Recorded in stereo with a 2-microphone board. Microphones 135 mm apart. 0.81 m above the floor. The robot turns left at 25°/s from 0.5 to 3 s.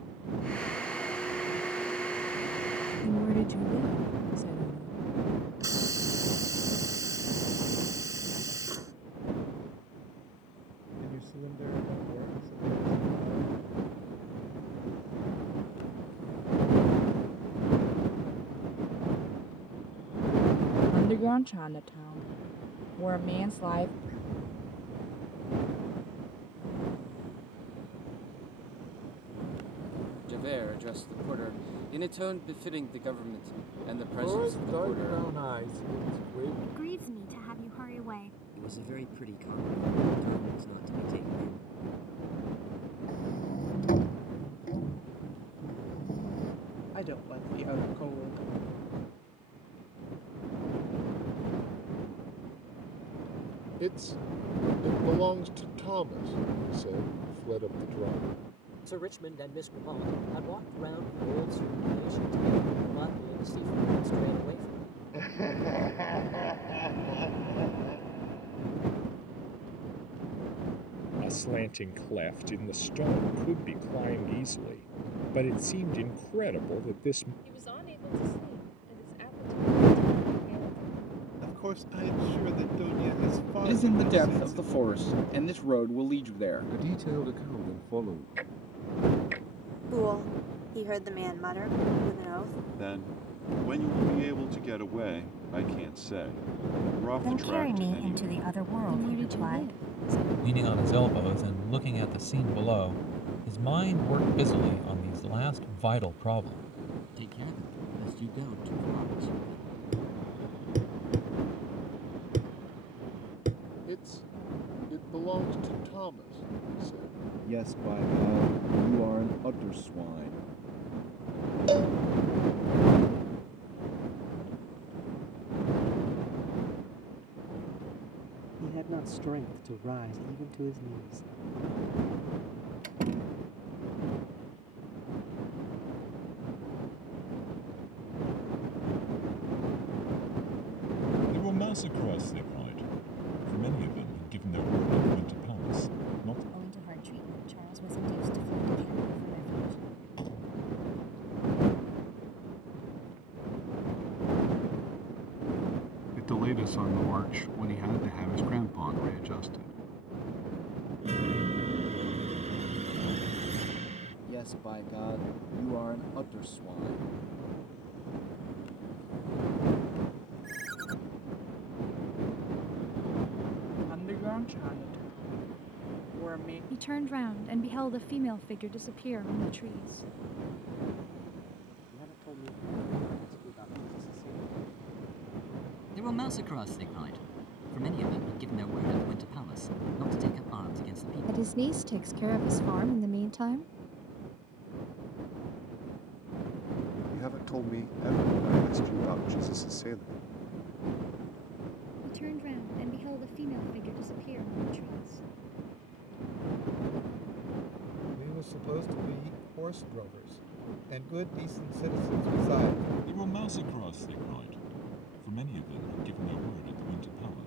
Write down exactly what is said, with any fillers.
"And where did you live?" said Anna. "Can you cylinder that works?" Underground Chinatown, where a man's life Javert addressed the porter in a tone befitting the government and the presence of the porter. Brown eyes. It grieves me to have you hurry away. It was a very pretty car. The car was not to be taken in. I don't like the outer cold. It's... it belongs to Thomas, he said, fled up the drive. Sir Richmond and Miss Grammont had walked around the old circulation table, but the seafood strayed away from them. A slanting cleft in the stone could be climbed easily, but it seemed incredible that this... He was unable to sleep, and his appetite... Of course, I am sure that Doña is far... It is in the depth of the forest, and this road will lead you there. A detailed account then followed. Fool, he heard the man mutter, with an oath. Then, when you will be able to get away, I can't say. We're off the track. Then carry me anyway. Into the other world, he replied. Leaning on his elbows and looking at the scene below, his mind worked busily on these last vital problems. Take care of them, lest you go too far. It's... it belongs to Thomas, he said. Yes, by God, you are an utter swine. He had not strength to rise even to his knees. There were massacres, they cried. For many of them had given their word and went to Paris. Not owing to hard treatment, Charles was induced to flee to Canada for refuge. It delayed us on the march when he had to have his crampon readjusted. Yes, by God, you are an utter swine. Underground Chinatown, where me... He turned round and beheld a female figure disappear among the trees. You haven't told me about this. There were massacres, they cried. For many of them had given their word at the Winter Palace, not to take up arms against the people. And his niece takes care of his farm in the meantime? You haven't told me ever when I asked you about Jesus' sailor. He turned round and beheld a female figure disappear among the trees. We were supposed to be horse drovers, and good, decent citizens besides. There were massacres, they cried. For many of them had given their word at the Winter Palace.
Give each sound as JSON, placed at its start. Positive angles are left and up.
{"t": 3.0, "sound": "a woman speaking", "side_deg": 15}
{"t": 5.6, "sound": "a hiss", "side_deg": -25}
{"t": 11.0, "sound": "a man speaking", "side_deg": -75}
{"t": 20.9, "sound": "a woman speaking", "side_deg": 35}
{"t": 24.0, "sound": "an explosion", "side_deg": -75}
{"t": 30.3, "sound": "a man speaking", "side_deg": -40}
{"t": 34.2, "sound": "a man speaking", "side_deg": -35}
{"t": 36.6, "sound": "a woman speaking", "side_deg": 10}
{"t": 38.6, "sound": "a man speaking", "side_deg": 80}
{"t": 43.1, "sound": "a sliding door", "side_deg": 80}
{"t": 46.9, "sound": "a woman speaking", "side_deg": 45}
{"t": 53.8, "sound": "a man speaking", "side_deg": -55}
{"t": 58.9, "sound": "a man speaking", "side_deg": 30}
{"t": 65.1, "sound": "laughter", "side_deg": 20}
{"t": 71.2, "sound": "a man speaking", "side_deg": 70}
{"t": 77.4, "sound": "a woman speaking", "side_deg": 75}
{"t": 81.4, "sound": "a man speaking", "side_deg": -65}
{"t": 83.7, "sound": "a man speaking", "side_deg": 55}
{"t": 86.7, "sound": "a man speaking", "side_deg": -30}
{"t": 88.4, "sound": "ticking", "side_deg": -15}
{"t": 89.9, "sound": "a woman speaking", "side_deg": -25}
{"t": 92.8, "sound": "a man speaking", "side_deg": -5}
{"t": 97.2, "sound": "a woman speaking", "side_deg": -10}
{"t": 98.9, "sound": "a woman speaking", "side_deg": -45}
{"t": 100.4, "sound": "a man speaking", "side_deg": 55}
{"t": 107.2, "sound": "a man speaking", "side_deg": -40}
{"t": 109.9, "sound": "a thud", "side_deg": -75}
{"t": 113.9, "sound": "a man speaking", "side_deg": 45}
{"t": 117.4, "sound": "a man speaking", "side_deg": -65}
{"t": 121.7, "sound": "a cowbell", "side_deg": -40}
{"t": 128.6, "sound": "a man speaking", "side_deg": -60}
{"t": 132.8, "sound": "a door slam", "side_deg": -80}
{"t": 141.3, "sound": "a man speaking", "side_deg": 80}
{"t": 146.5, "sound": "a woman speaking", "side_deg": -70}
{"t": 150.2, "sound": "a door slam", "side_deg": 35}
{"t": 156.2, "sound": "a man speaking", "side_deg": -10}
{"t": 161.0, "sound": "a chime", "side_deg": -55}
{"t": 164.2, "sound": "a man speaking", "side_deg": 35}
{"t": 170.4, "sound": "a ringtone", "side_deg": -5}
{"t": 173.9, "sound": "a woman speaking", "side_deg": -15}
{"t": 176.7, "sound": "a woman speaking", "side_deg": 10}
{"t": 181.9, "sound": "a man speaking", "side_deg": 35}
{"t": 185.9, "sound": "a man speaking", "side_deg": 5}
{"t": 191.3, "sound": "a woman speaking", "side_deg": -30}
{"t": 197.1, "sound": "a man speaking", "side_deg": 25}
{"t": 202.0, "sound": "a woman speaking", "side_deg": -65}
{"t": 208.2, "sound": "a man speaking", "side_deg": -60}
{"t": 213.1, "sound": "a man speaking", "side_deg": 60}